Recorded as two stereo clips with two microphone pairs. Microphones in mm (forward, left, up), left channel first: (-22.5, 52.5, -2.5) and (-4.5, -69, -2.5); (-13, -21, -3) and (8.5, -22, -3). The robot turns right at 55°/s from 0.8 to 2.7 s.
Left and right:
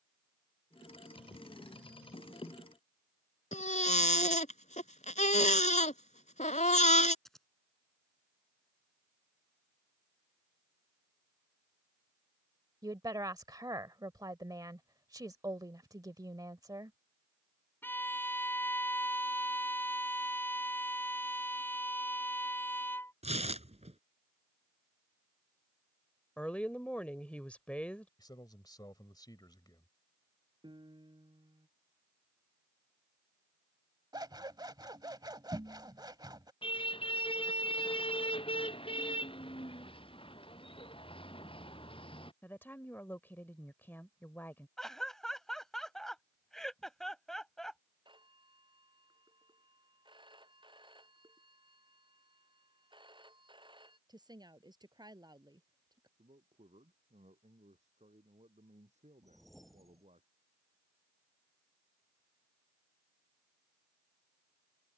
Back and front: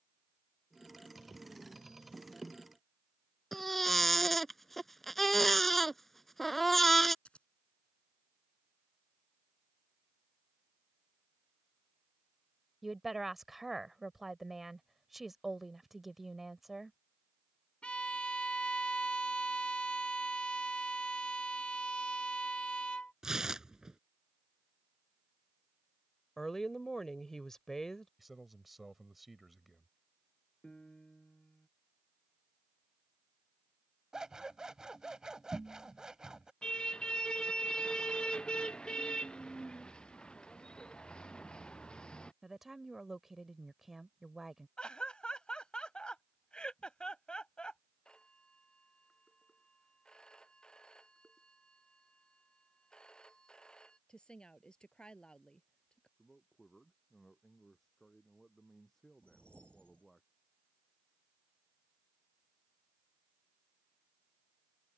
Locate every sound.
3.5 s a baby crying: 100° left
7.2 s scissors: 175° right
12.8 s a woman speaking: 70° right
17.8 s a violin: 170° left
23.2 s tearing paper: 55° right
26.4 s a woman speaking: 165° left
28.2 s a man speaking: 85° left
30.6 s a piano: 130° right
34.1 s scissors: 40° right
36.6 s a car horn: 140° left
42.4 s a woman speaking: 55° left
44.8 s laughter: 175° right
48.0 s a phone ringing: 130° right
54.1 s a woman speaking: 135° right
56.2 s a man speaking: 105° right
59.2 s a whoosh: 175° right